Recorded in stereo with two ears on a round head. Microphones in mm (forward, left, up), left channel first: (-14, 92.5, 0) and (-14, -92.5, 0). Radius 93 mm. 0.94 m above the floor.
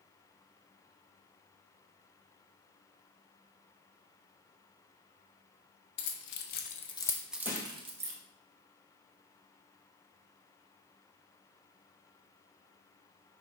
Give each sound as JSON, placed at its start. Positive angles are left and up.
{"t": 6.0, "sound": "keys jangling", "side_deg": 70, "distance_m": 1.1}
{"t": 7.5, "sound": "a snare drum", "side_deg": 15, "distance_m": 1.9}